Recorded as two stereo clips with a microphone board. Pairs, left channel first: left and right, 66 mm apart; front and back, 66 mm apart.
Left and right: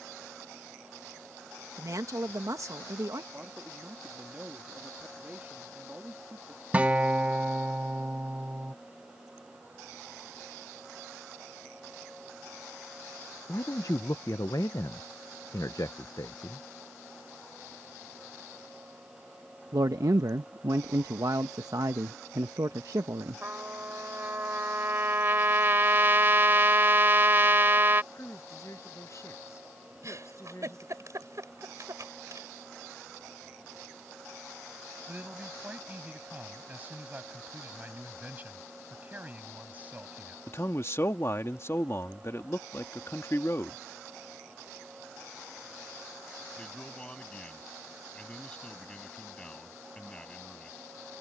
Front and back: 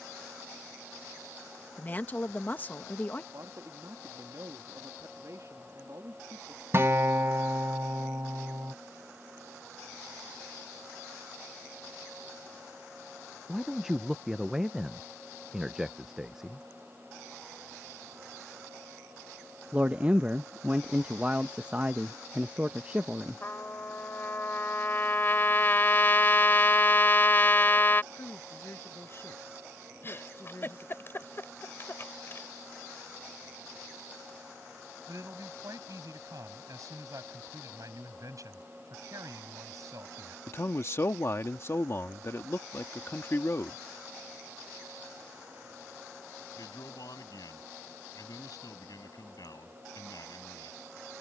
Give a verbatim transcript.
The mantle of the muscle or the ointment. Article is not the nose of a preparation and always keeps it. Why don't you look the other way then? Interjected Stacy. Lord Amber went into wild society in a sort of chivalry. But it'll be quite easy to come as soon as I've completed my new invention for carrying oneself here. The tongue was so wide and so long that it looked like a country road. They drove on again, and then the snow began to come down, and that in earnest.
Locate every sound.
1.8 s a woman speaking: 60° right
3.3 s a man speaking: 155° right
6.7 s a guitar: 150° right
13.5 s a man speaking: 100° left
19.7 s a man speaking: 115° right
23.4 s a trumpet: 45° right
28.1 s a woman speaking: 50° left
30.0 s a giggle: 55° right
35.1 s a man speaking: 155° right
40.5 s a man speaking: 45° left
46.6 s a man speaking: 15° left